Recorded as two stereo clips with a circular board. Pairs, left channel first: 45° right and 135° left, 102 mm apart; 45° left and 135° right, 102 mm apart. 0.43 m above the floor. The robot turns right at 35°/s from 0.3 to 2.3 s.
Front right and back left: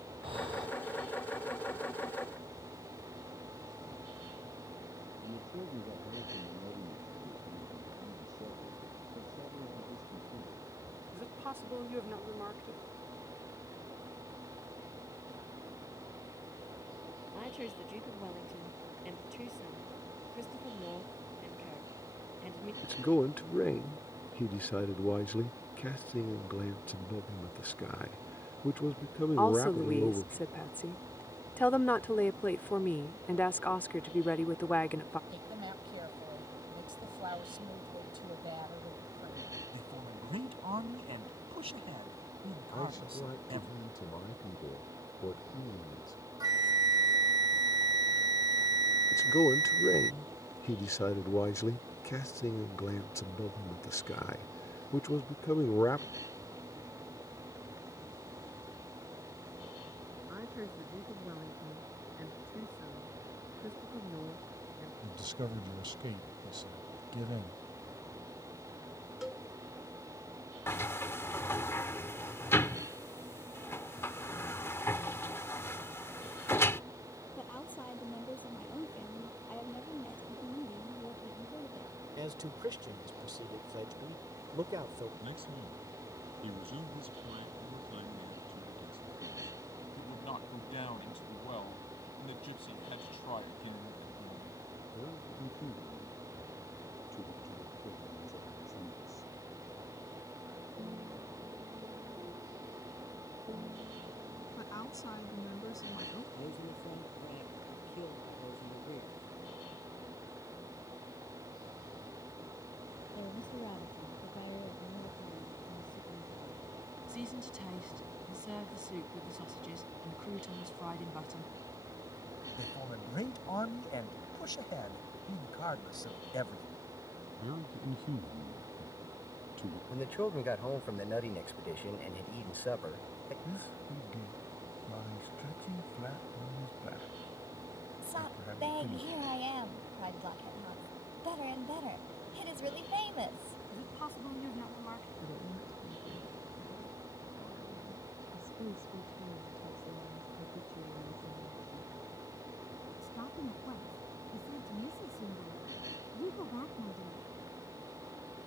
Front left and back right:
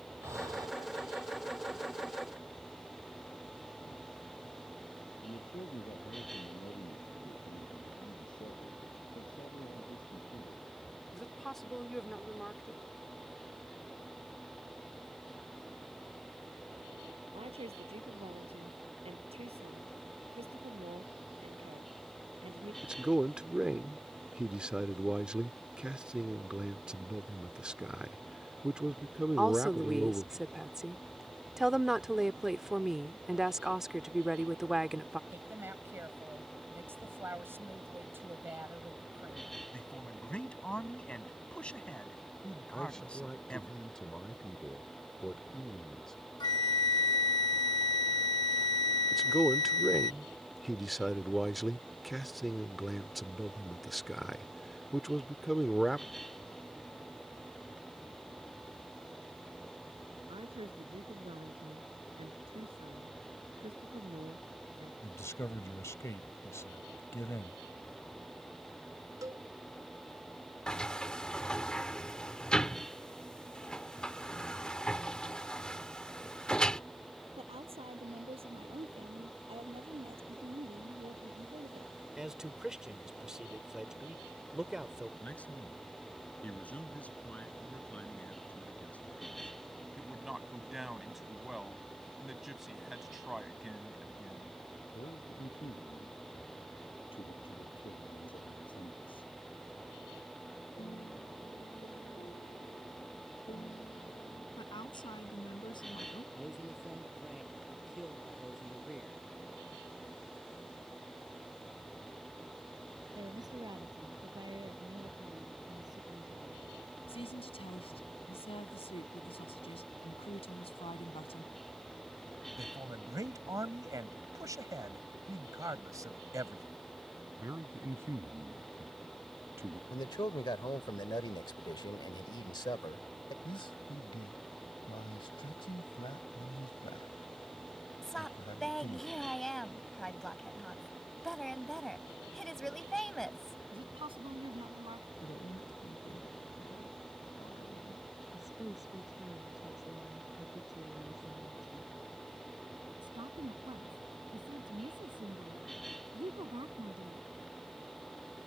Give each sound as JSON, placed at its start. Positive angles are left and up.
{"t": 0.2, "sound": "breathing", "azimuth_deg": 165}
{"t": 5.2, "sound": "a man speaking", "azimuth_deg": 85}
{"t": 11.1, "sound": "a woman speaking", "azimuth_deg": 130}
{"t": 17.3, "sound": "a woman speaking", "azimuth_deg": -140}
{"t": 22.8, "sound": "a man speaking", "azimuth_deg": -75}
{"t": 29.4, "sound": "a woman speaking", "azimuth_deg": -60}
{"t": 35.3, "sound": "a woman speaking", "azimuth_deg": 160}
{"t": 39.7, "sound": "a man speaking", "azimuth_deg": 125}
{"t": 42.7, "sound": "a man speaking", "azimuth_deg": -35}
{"t": 46.4, "sound": "a flute", "azimuth_deg": 85}
{"t": 49.1, "sound": "a man speaking", "azimuth_deg": -45}
{"t": 60.3, "sound": "a woman speaking", "azimuth_deg": -155}
{"t": 65.0, "sound": "a man speaking", "azimuth_deg": 105}
{"t": 69.2, "sound": "a cowbell", "azimuth_deg": -140}
{"t": 70.7, "sound": "a sliding door", "azimuth_deg": -30}
{"t": 77.4, "sound": "a woman speaking", "azimuth_deg": -120}
{"t": 82.2, "sound": "a man speaking", "azimuth_deg": 145}
{"t": 85.2, "sound": "a man speaking", "azimuth_deg": 120}
{"t": 90.0, "sound": "a man speaking", "azimuth_deg": -50}
{"t": 94.9, "sound": "a man speaking", "azimuth_deg": 15}
{"t": 100.8, "sound": "a piano", "azimuth_deg": 85}
{"t": 104.6, "sound": "a woman speaking", "azimuth_deg": 10}
{"t": 106.3, "sound": "a man speaking", "azimuth_deg": -50}
{"t": 113.2, "sound": "a woman speaking", "azimuth_deg": -85}
{"t": 117.1, "sound": "a woman speaking", "azimuth_deg": 55}
{"t": 122.6, "sound": "a man speaking", "azimuth_deg": -85}
{"t": 127.4, "sound": "a man speaking", "azimuth_deg": 160}
{"t": 129.9, "sound": "a man speaking", "azimuth_deg": 20}
{"t": 133.4, "sound": "a man speaking", "azimuth_deg": 25}
{"t": 138.0, "sound": "a woman speaking", "azimuth_deg": 130}
{"t": 143.7, "sound": "a woman speaking", "azimuth_deg": -115}
{"t": 145.2, "sound": "a woman speaking", "azimuth_deg": 10}
{"t": 148.3, "sound": "a woman speaking", "azimuth_deg": 135}
{"t": 153.0, "sound": "a woman speaking", "azimuth_deg": -100}